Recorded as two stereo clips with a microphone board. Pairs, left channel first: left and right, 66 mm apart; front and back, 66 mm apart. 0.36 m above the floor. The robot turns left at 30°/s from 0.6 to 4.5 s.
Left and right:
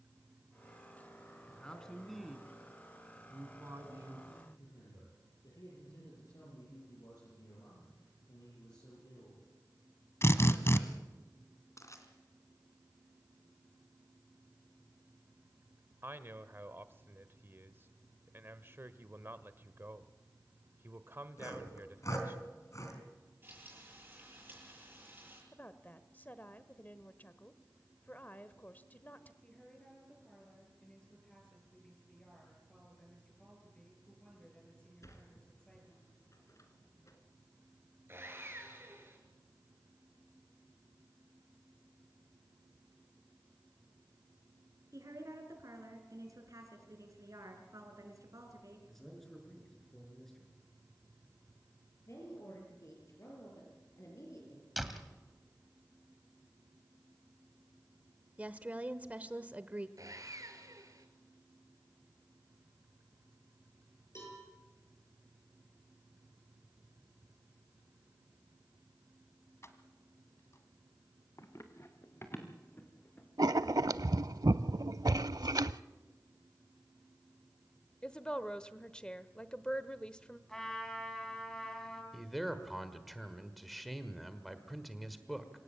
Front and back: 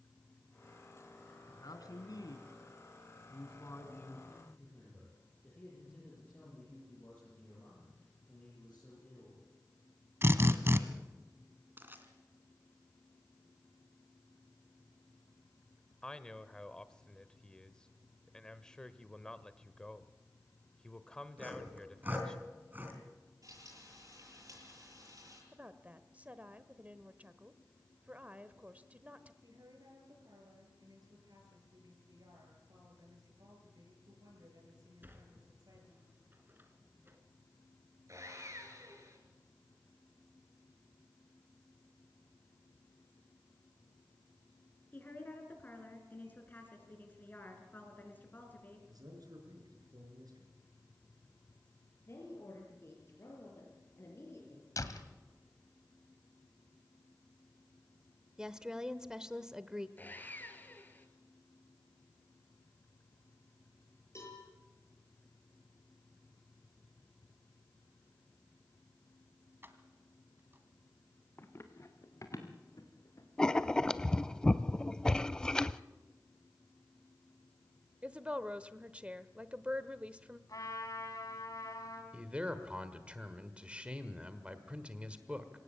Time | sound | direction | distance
1.5 | a man speaking | 20° left | 3 m
4.3 | a man speaking | 75° left | 9.5 m
10.2 | a drill | 135° left | 1.3 m
11.8 | crushing | 125° left | 3 m
16.0 | a man speaking | 70° right | 1.1 m
21.4 | sawing | 120° left | 4 m
23.4 | frying | 150° right | 9 m
25.5 | a woman speaking | 130° left | 1.0 m
29.4 | a woman speaking | 165° left | 9 m
35.0 | a sliding door | 125° left | 2.5 m
38.1 | sawing | 145° right | 4 m
44.9 | a woman speaking | 60° right | 5 m
48.9 | a man speaking | 175° left | 6 m
52.1 | a woman speaking | 50° left | 6 m
54.8 | a door slam | 5° right | 1.8 m
58.4 | a woman speaking | 115° right | 0.9 m
60.0 | sawing | 60° right | 2.5 m
64.2 | a cowbell | 45° left | 8 m
69.6 | keys jangling | 130° left | 1.8 m
71.4 | running footsteps | 50° left | 2.5 m
73.4 | writing | 80° right | 0.5 m
78.0 | a woman speaking | 145° left | 0.8 m
80.5 | a trumpet | 10° left | 3.5 m
82.1 | a man speaking | straight behind | 1.5 m